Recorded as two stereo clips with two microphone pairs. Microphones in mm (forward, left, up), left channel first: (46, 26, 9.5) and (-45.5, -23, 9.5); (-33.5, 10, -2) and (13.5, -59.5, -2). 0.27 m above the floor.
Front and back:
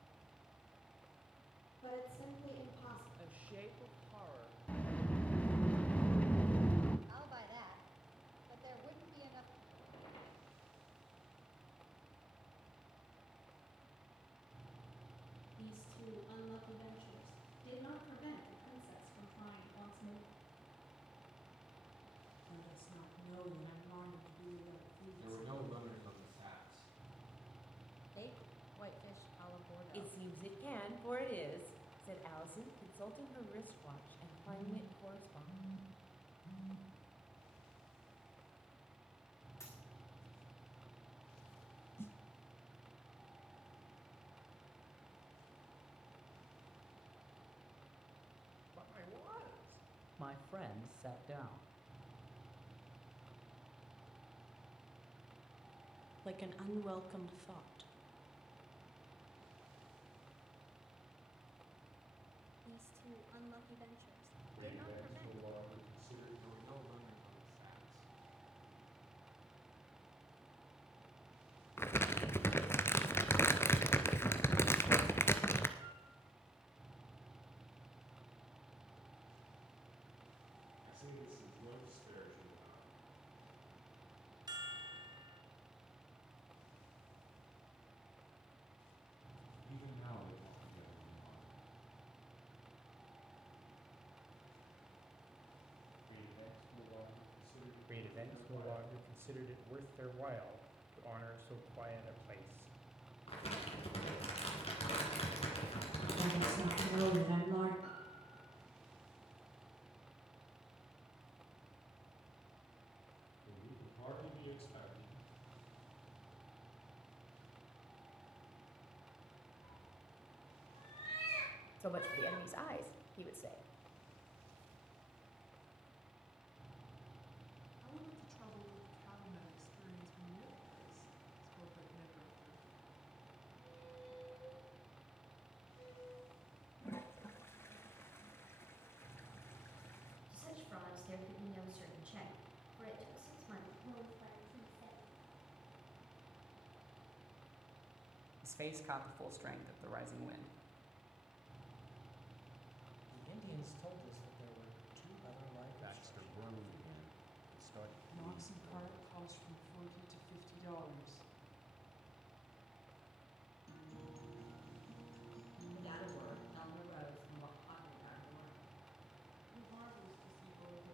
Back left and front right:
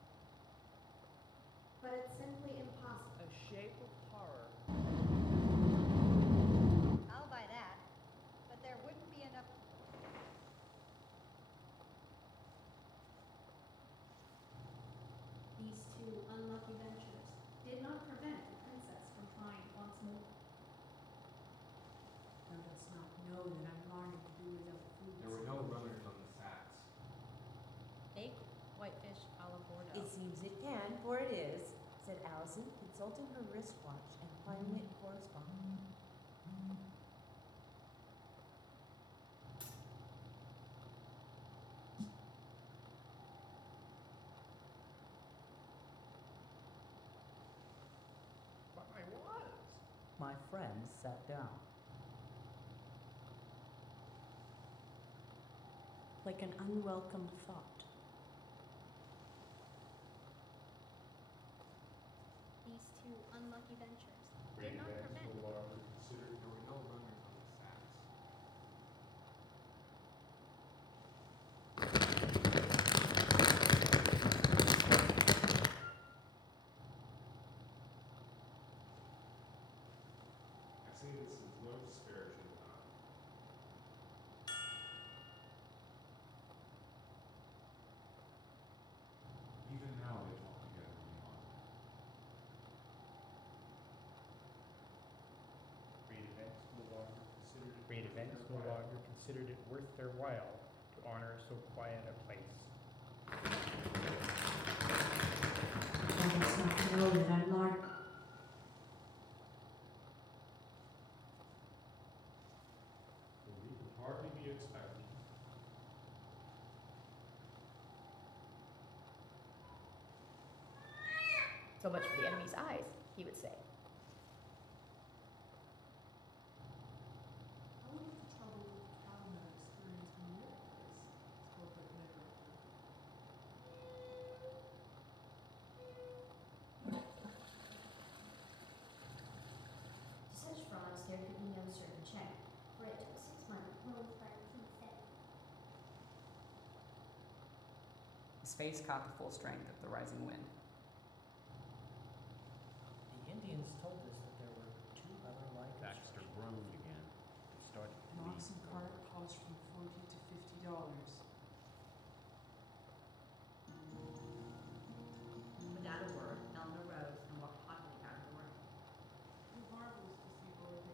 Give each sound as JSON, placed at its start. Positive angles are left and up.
{"t": 1.8, "sound": "a woman speaking", "azimuth_deg": 55, "distance_m": 4.0}
{"t": 3.2, "sound": "a woman speaking", "azimuth_deg": 160, "distance_m": 0.9}
{"t": 4.7, "sound": "a sliding door", "azimuth_deg": -50, "distance_m": 0.5}
{"t": 7.1, "sound": "a woman speaking", "azimuth_deg": -165, "distance_m": 1.4}
{"t": 9.7, "sound": "a squeak", "azimuth_deg": 0, "distance_m": 4.5}
{"t": 15.6, "sound": "a woman speaking", "azimuth_deg": 60, "distance_m": 6.0}
{"t": 22.5, "sound": "a woman speaking", "azimuth_deg": 55, "distance_m": 3.5}
{"t": 25.2, "sound": "a man speaking", "azimuth_deg": -120, "distance_m": 8.5}
{"t": 28.1, "sound": "a woman speaking", "azimuth_deg": 15, "distance_m": 1.3}
{"t": 29.9, "sound": "a woman speaking", "azimuth_deg": -35, "distance_m": 1.5}
{"t": 34.5, "sound": "a phone buzzing", "azimuth_deg": 65, "distance_m": 6.5}
{"t": 39.6, "sound": "a dropped coin", "azimuth_deg": -35, "distance_m": 2.5}
{"t": 42.0, "sound": "a snare drum", "azimuth_deg": -40, "distance_m": 0.7}
{"t": 48.7, "sound": "a man speaking", "azimuth_deg": -105, "distance_m": 1.2}
{"t": 50.2, "sound": "a man speaking", "azimuth_deg": 135, "distance_m": 1.0}
{"t": 56.2, "sound": "a woman speaking", "azimuth_deg": 125, "distance_m": 1.0}
{"t": 62.6, "sound": "a woman speaking", "azimuth_deg": -120, "distance_m": 1.0}
{"t": 64.6, "sound": "a man speaking", "azimuth_deg": -165, "distance_m": 8.5}
{"t": 66.4, "sound": "a man speaking", "azimuth_deg": 160, "distance_m": 2.0}
{"t": 71.8, "sound": "crumpling", "azimuth_deg": 95, "distance_m": 0.8}
{"t": 75.8, "sound": "a flute", "azimuth_deg": -120, "distance_m": 6.5}
{"t": 80.8, "sound": "a man speaking", "azimuth_deg": -140, "distance_m": 6.5}
{"t": 84.5, "sound": "a chime", "azimuth_deg": 160, "distance_m": 1.2}
{"t": 89.7, "sound": "a man speaking", "azimuth_deg": 25, "distance_m": 4.0}
{"t": 96.1, "sound": "a man speaking", "azimuth_deg": 35, "distance_m": 5.5}
{"t": 97.9, "sound": "a man speaking", "azimuth_deg": 175, "distance_m": 1.2}
{"t": 103.3, "sound": "crumpling", "azimuth_deg": 15, "distance_m": 2.5}
{"t": 106.2, "sound": "a woman speaking", "azimuth_deg": -140, "distance_m": 5.0}
{"t": 107.8, "sound": "a piano", "azimuth_deg": -165, "distance_m": 2.5}
{"t": 113.5, "sound": "a man speaking", "azimuth_deg": 15, "distance_m": 6.0}
{"t": 119.6, "sound": "a cat meowing", "azimuth_deg": 30, "distance_m": 8.0}
{"t": 121.8, "sound": "a woman speaking", "azimuth_deg": 0, "distance_m": 1.2}
{"t": 127.8, "sound": "a woman speaking", "azimuth_deg": -60, "distance_m": 2.5}
{"t": 133.6, "sound": "a squeak", "azimuth_deg": 25, "distance_m": 6.5}
{"t": 136.8, "sound": "a toilet flushing", "azimuth_deg": -40, "distance_m": 0.8}
{"t": 140.3, "sound": "a woman speaking", "azimuth_deg": 130, "distance_m": 4.0}
{"t": 143.7, "sound": "a woman speaking", "azimuth_deg": -170, "distance_m": 3.0}
{"t": 148.4, "sound": "a man speaking", "azimuth_deg": 155, "distance_m": 1.4}
{"t": 153.1, "sound": "a man speaking", "azimuth_deg": -5, "distance_m": 1.8}
{"t": 155.8, "sound": "a man speaking", "azimuth_deg": -175, "distance_m": 1.1}
{"t": 158.1, "sound": "a woman speaking", "azimuth_deg": 80, "distance_m": 2.0}
{"t": 163.7, "sound": "a guitar", "azimuth_deg": 155, "distance_m": 4.5}
{"t": 165.7, "sound": "a woman speaking", "azimuth_deg": 45, "distance_m": 3.0}
{"t": 169.5, "sound": "a woman speaking", "azimuth_deg": -130, "distance_m": 8.0}